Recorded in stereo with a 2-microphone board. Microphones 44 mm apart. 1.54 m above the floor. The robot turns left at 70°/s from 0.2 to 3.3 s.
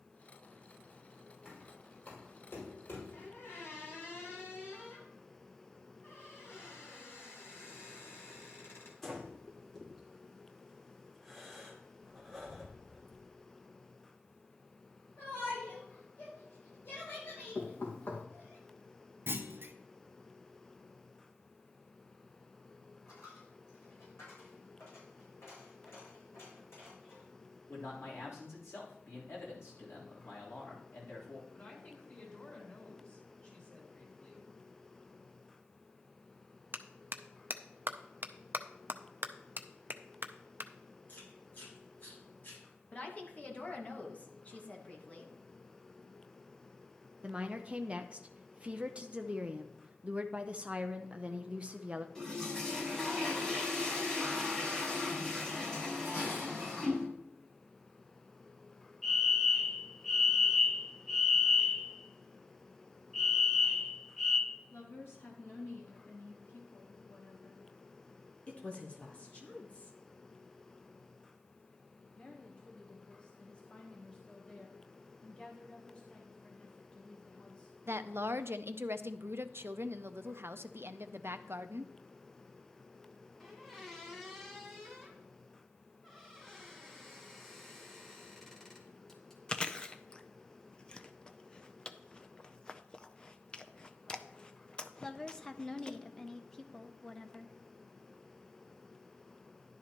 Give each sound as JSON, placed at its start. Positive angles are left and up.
{"t": 1.4, "sound": "knocking", "side_deg": -15, "distance_m": 6.0}
{"t": 3.1, "sound": "a squeak", "side_deg": 65, "distance_m": 3.0}
{"t": 9.0, "sound": "breathing", "side_deg": 5, "distance_m": 2.0}
{"t": 15.2, "sound": "a shout", "side_deg": 60, "distance_m": 6.5}
{"t": 17.6, "sound": "knocking", "side_deg": 55, "distance_m": 1.8}
{"t": 19.3, "sound": "a clunk", "side_deg": -55, "distance_m": 0.7}
{"t": 23.1, "sound": "a dropped coin", "side_deg": 75, "distance_m": 5.5}
{"t": 27.7, "sound": "a man speaking", "side_deg": 65, "distance_m": 3.5}
{"t": 31.5, "sound": "a woman speaking", "side_deg": 40, "distance_m": 3.5}
{"t": 36.7, "sound": "a clap", "side_deg": -50, "distance_m": 0.6}
{"t": 41.1, "sound": "chewing", "side_deg": 45, "distance_m": 5.5}
{"t": 42.9, "sound": "a woman speaking", "side_deg": 35, "distance_m": 1.8}
{"t": 47.2, "sound": "a woman speaking", "side_deg": -25, "distance_m": 0.5}
{"t": 52.1, "sound": "a toilet flushing", "side_deg": 20, "distance_m": 5.5}
{"t": 56.0, "sound": "dishes clattering", "side_deg": 55, "distance_m": 6.5}
{"t": 59.0, "sound": "a fire alarm", "side_deg": 5, "distance_m": 1.8}
{"t": 64.7, "sound": "a woman speaking", "side_deg": 65, "distance_m": 2.5}
{"t": 68.5, "sound": "a woman speaking", "side_deg": 30, "distance_m": 1.3}
{"t": 72.2, "sound": "a woman speaking", "side_deg": 25, "distance_m": 1.1}
{"t": 77.9, "sound": "a woman speaking", "side_deg": -65, "distance_m": 0.5}
{"t": 83.4, "sound": "a squeak", "side_deg": 10, "distance_m": 2.0}
{"t": 89.5, "sound": "chewing", "side_deg": 25, "distance_m": 0.5}
{"t": 95.0, "sound": "a woman speaking", "side_deg": 15, "distance_m": 0.6}